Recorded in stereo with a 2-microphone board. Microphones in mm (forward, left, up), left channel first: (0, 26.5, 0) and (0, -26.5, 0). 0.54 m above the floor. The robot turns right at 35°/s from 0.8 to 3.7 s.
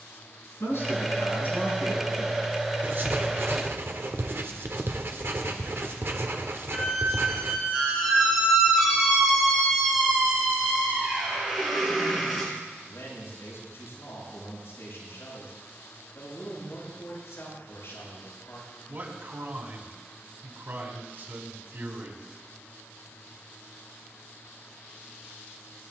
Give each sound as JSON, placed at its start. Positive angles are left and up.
{"t": 0.6, "sound": "a man speaking", "azimuth_deg": 110, "distance_m": 6.5}
{"t": 2.8, "sound": "writing", "azimuth_deg": -120, "distance_m": 1.4}
{"t": 6.7, "sound": "a squeak", "side_deg": -5, "distance_m": 5.5}
{"t": 12.9, "sound": "a man speaking", "side_deg": 60, "distance_m": 7.5}
{"t": 18.9, "sound": "a man speaking", "side_deg": -55, "distance_m": 4.0}